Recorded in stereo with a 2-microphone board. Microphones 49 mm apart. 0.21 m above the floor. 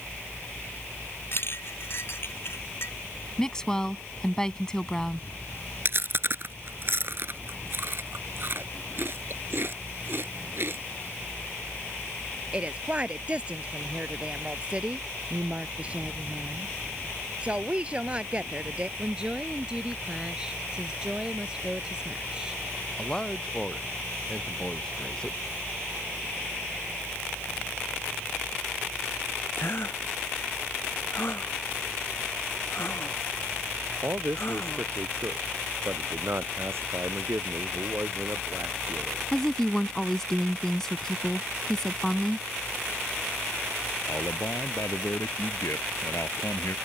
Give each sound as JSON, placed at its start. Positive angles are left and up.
{"t": 1.3, "sound": "a clink", "side_deg": 55}
{"t": 3.4, "sound": "a woman speaking", "side_deg": 15}
{"t": 5.8, "sound": "chewing", "side_deg": -50}
{"t": 12.5, "sound": "a woman speaking", "side_deg": -25}
{"t": 19.0, "sound": "a woman speaking", "side_deg": -15}
{"t": 23.0, "sound": "a man speaking", "side_deg": 15}
{"t": 29.5, "sound": "a gasp", "side_deg": 45}
{"t": 34.0, "sound": "a man speaking", "side_deg": -55}
{"t": 39.3, "sound": "a woman speaking", "side_deg": 10}
{"t": 44.1, "sound": "a man speaking", "side_deg": 70}